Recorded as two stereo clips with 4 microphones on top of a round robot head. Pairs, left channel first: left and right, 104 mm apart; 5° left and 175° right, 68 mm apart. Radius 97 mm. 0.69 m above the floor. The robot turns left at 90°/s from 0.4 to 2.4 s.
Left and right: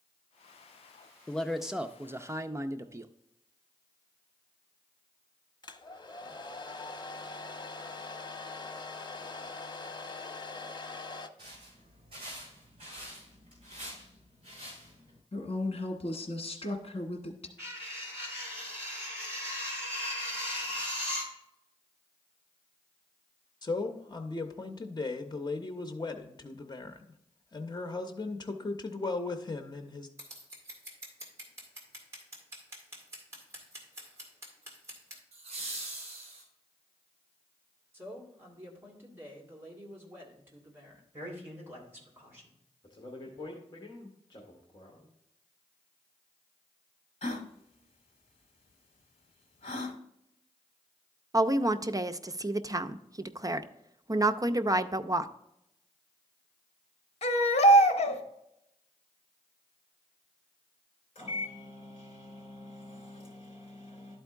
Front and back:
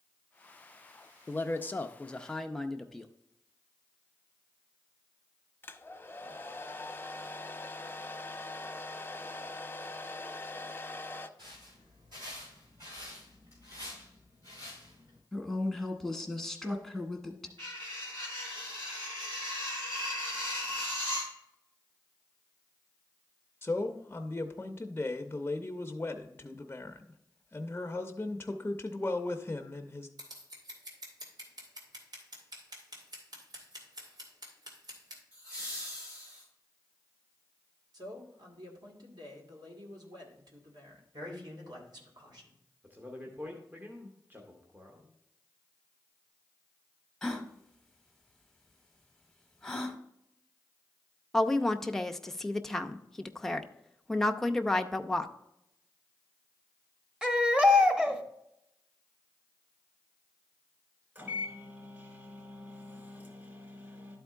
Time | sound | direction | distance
1.3 | a man speaking | 25° left | 0.5 m
5.6 | a hair dryer | 60° left | 0.9 m
11.4 | footsteps | 145° right | 1.4 m
15.3 | a woman speaking | 100° left | 1.4 m
17.6 | cutlery clinking | 160° right | 3 m
23.6 | a man speaking | 55° left | 0.7 m
30.2 | scissors | 155° right | 2 m
35.3 | laughter | 130° right | 2 m
37.9 | a man speaking | 160° right | 2 m
41.1 | a man speaking | 160° right | 3.5 m
42.8 | a man speaking | 125° left | 1.3 m
47.2 | a gasp | 85° left | 0.7 m
51.3 | a woman speaking | 75° right | 0.6 m
57.2 | a baby crying | 105° left | 1.1 m
61.1 | a microwave | 125° left | 3 m